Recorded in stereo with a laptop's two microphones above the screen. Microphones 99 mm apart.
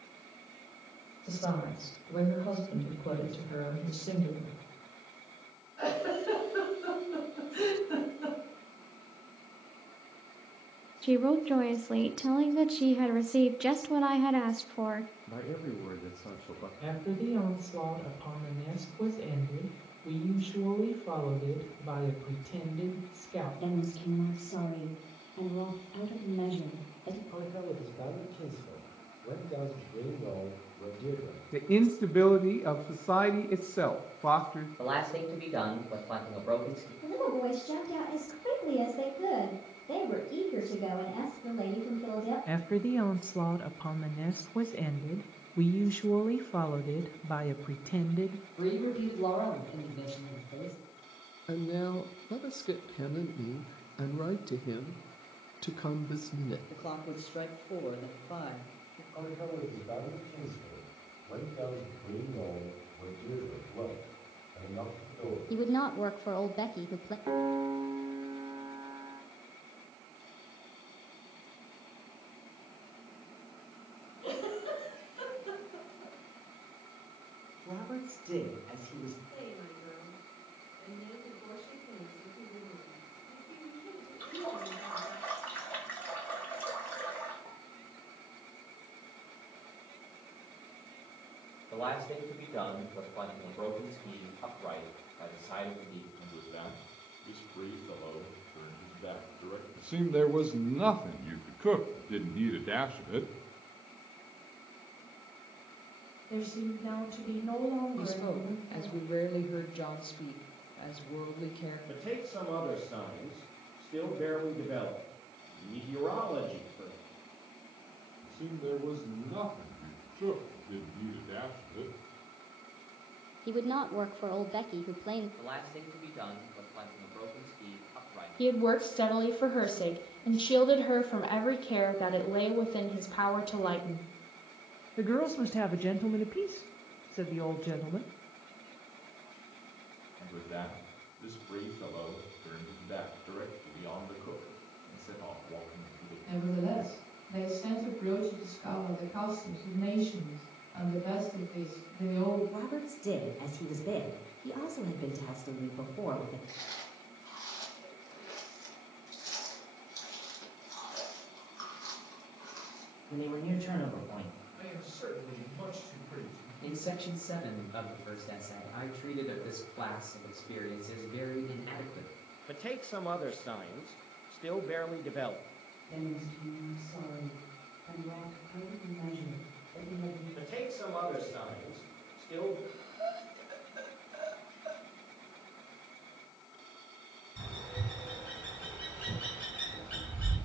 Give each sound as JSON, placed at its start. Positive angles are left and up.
{"t": 1.3, "sound": "a woman speaking", "side_deg": 45, "distance_m": 4.0}
{"t": 5.8, "sound": "a giggle", "side_deg": 20, "distance_m": 6.0}
{"t": 11.0, "sound": "a woman speaking", "side_deg": -5, "distance_m": 0.8}
{"t": 15.3, "sound": "a man speaking", "side_deg": 40, "distance_m": 0.9}
{"t": 16.8, "sound": "a woman speaking", "side_deg": 0, "distance_m": 5.0}
{"t": 23.6, "sound": "a woman speaking", "side_deg": 80, "distance_m": 1.7}
{"t": 27.3, "sound": "a man speaking", "side_deg": 55, "distance_m": 2.5}
{"t": 31.5, "sound": "a man speaking", "side_deg": 20, "distance_m": 0.5}
{"t": 34.8, "sound": "a man speaking", "side_deg": -5, "distance_m": 1.9}
{"t": 37.0, "sound": "a woman speaking", "side_deg": 45, "distance_m": 1.5}
{"t": 42.5, "sound": "a woman speaking", "side_deg": 20, "distance_m": 0.5}
{"t": 48.6, "sound": "a man speaking", "side_deg": 75, "distance_m": 1.9}
{"t": 51.5, "sound": "a woman speaking", "side_deg": 45, "distance_m": 0.6}
{"t": 56.7, "sound": "a man speaking", "side_deg": 75, "distance_m": 1.3}
{"t": 59.1, "sound": "a man speaking", "side_deg": 35, "distance_m": 5.5}
{"t": 65.5, "sound": "a woman speaking", "side_deg": 45, "distance_m": 0.8}
{"t": 67.3, "sound": "a piano", "side_deg": -45, "distance_m": 0.8}
{"t": 74.2, "sound": "a giggle", "side_deg": 65, "distance_m": 2.0}
{"t": 77.7, "sound": "a woman speaking", "side_deg": -20, "distance_m": 1.6}
{"t": 79.3, "sound": "a woman speaking", "side_deg": 30, "distance_m": 4.0}
{"t": 84.2, "sound": "a running tap", "side_deg": 20, "distance_m": 4.5}
{"t": 87.5, "sound": "a pop", "side_deg": 45, "distance_m": 3.0}
{"t": 91.7, "sound": "a man speaking", "side_deg": 20, "distance_m": 4.5}
{"t": 96.2, "sound": "a man speaking", "side_deg": 65, "distance_m": 1.4}
{"t": 99.8, "sound": "a man speaking", "side_deg": -10, "distance_m": 0.6}
{"t": 106.3, "sound": "a woman speaking", "side_deg": 30, "distance_m": 5.0}
{"t": 108.0, "sound": "a woman speaking", "side_deg": 60, "distance_m": 1.2}
{"t": 111.9, "sound": "a man speaking", "side_deg": 0, "distance_m": 1.4}
{"t": 118.2, "sound": "a man speaking", "side_deg": -35, "distance_m": 0.9}
{"t": 123.5, "sound": "a woman speaking", "side_deg": -55, "distance_m": 0.6}
{"t": 125.4, "sound": "a man speaking", "side_deg": -15, "distance_m": 1.2}
{"t": 128.4, "sound": "a woman speaking", "side_deg": 55, "distance_m": 1.0}
{"t": 135.0, "sound": "a woman speaking", "side_deg": 20, "distance_m": 0.5}
{"t": 140.2, "sound": "a man speaking", "side_deg": 25, "distance_m": 1.7}
{"t": 146.3, "sound": "a woman speaking", "side_deg": 10, "distance_m": 6.0}
{"t": 152.5, "sound": "a woman speaking", "side_deg": 35, "distance_m": 1.7}
{"t": 156.5, "sound": "chewing", "side_deg": 35, "distance_m": 3.5}
{"t": 163.1, "sound": "a man speaking", "side_deg": 40, "distance_m": 2.5}
{"t": 164.6, "sound": "a man speaking", "side_deg": 0, "distance_m": 5.0}
{"t": 166.6, "sound": "a man speaking", "side_deg": 55, "distance_m": 1.8}
{"t": 172.5, "sound": "a man speaking", "side_deg": 15, "distance_m": 0.7}
{"t": 175.9, "sound": "a woman speaking", "side_deg": 10, "distance_m": 6.0}
{"t": 180.3, "sound": "a man speaking", "side_deg": 5, "distance_m": 3.5}
{"t": 182.6, "sound": "breathing", "side_deg": -45, "distance_m": 1.0}
{"t": 187.4, "sound": "a bird", "side_deg": 15, "distance_m": 6.0}